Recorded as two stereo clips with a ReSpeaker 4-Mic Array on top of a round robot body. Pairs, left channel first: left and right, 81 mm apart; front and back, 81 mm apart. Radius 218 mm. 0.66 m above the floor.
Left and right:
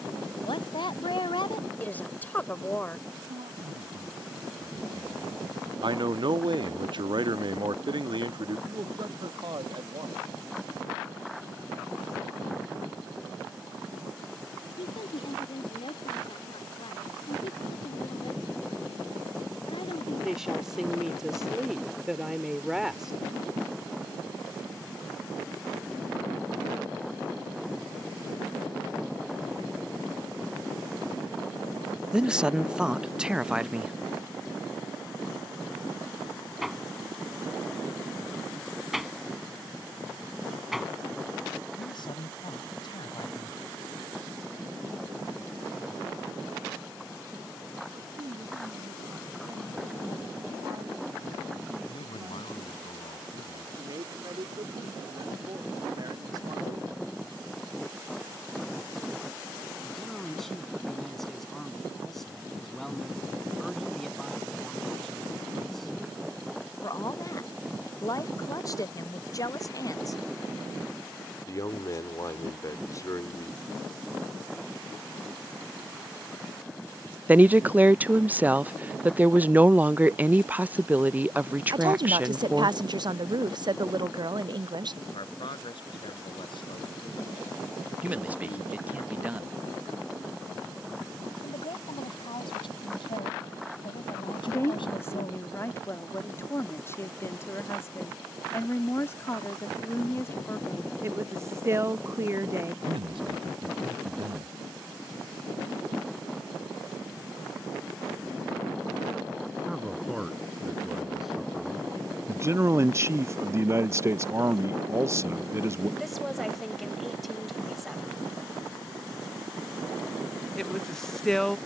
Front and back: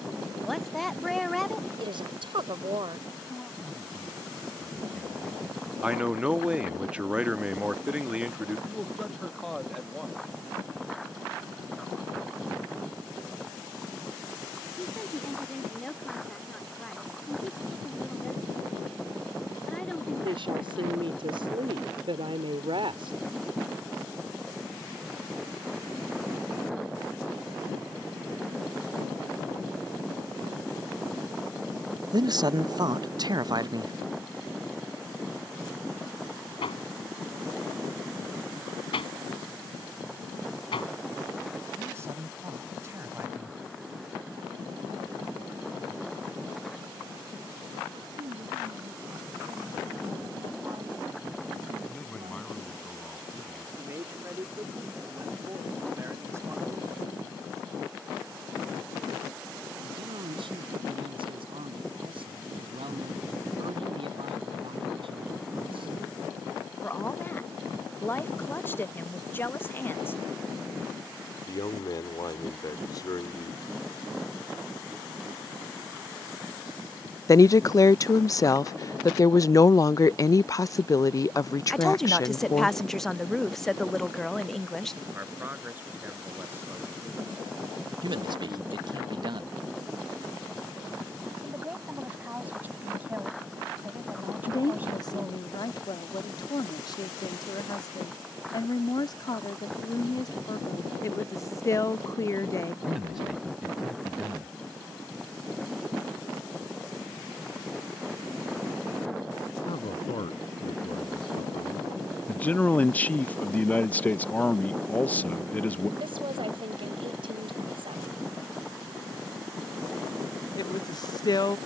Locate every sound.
0.5 s a woman speaking: 90° left
1.8 s a woman speaking: 160° left
3.3 s a man speaking: 80° right
5.8 s a man speaking: 105° right
8.7 s a man speaking: 90° right
14.8 s a woman speaking: 80° left
20.2 s a woman speaking: 175° right
32.1 s a man speaking: 165° right
36.6 s hammering: straight ahead
41.8 s a man speaking: 120° left
47.9 s a woman speaking: 145° right
51.9 s a man speaking: 80° left
53.8 s a man speaking: 125° right
59.8 s a man speaking: straight behind
66.8 s a woman speaking: 60° left
71.5 s a man speaking: 40° left
77.3 s a woman speaking: 25° right
81.7 s a woman speaking: 85° right
85.0 s a man speaking: 115° left
88.0 s a man speaking: 160° right
91.4 s a woman speaking: 110° left
94.5 s a woman speaking: 35° left
101.0 s a woman speaking: 40° right
102.8 s a man speaking: 95° right
109.7 s a man speaking: 5° right
112.3 s a man speaking: 60° right
116.0 s a woman speaking: straight behind
120.6 s a woman speaking: 10° left